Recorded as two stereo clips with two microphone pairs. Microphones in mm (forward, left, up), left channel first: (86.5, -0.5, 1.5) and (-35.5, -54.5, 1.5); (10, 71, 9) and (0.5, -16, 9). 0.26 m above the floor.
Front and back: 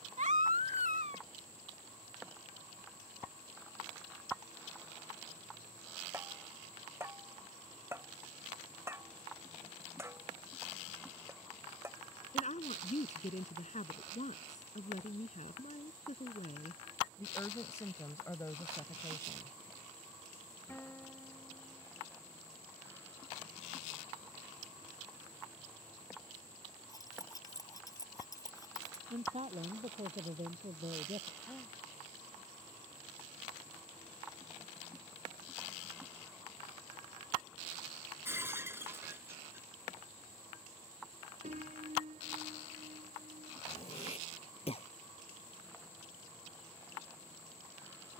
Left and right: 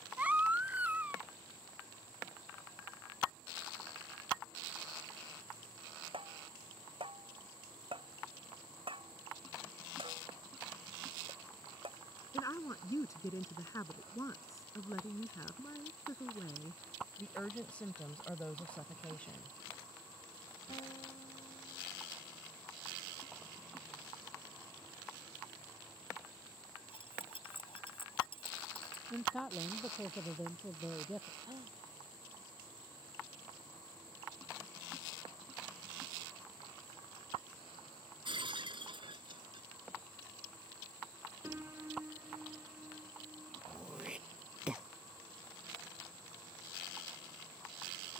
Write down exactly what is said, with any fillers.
And I want you to get into the habit at once of letting me have my little way. The urgent symptoms are those of suffocation. In Scotland, the course of events was very different.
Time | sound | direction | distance
0.2 | a baby crying | 170° right | ?
6.1 | tapping | 85° right | ?
12.3 | a woman speaking | 35° left | ?
17.2 | a woman speaking | 35° left | ?
20.7 | a guitar | 100° left | ?
26.9 | cutlery clinking | 85° left | ?
29.1 | a man speaking | 170° left | ?
31.4 | a gasp | 55° right | ?
38.2 | breaking glass | 85° right | ?
41.4 | a piano | 160° right | ?
43.7 | throat clearing | 15° right | ?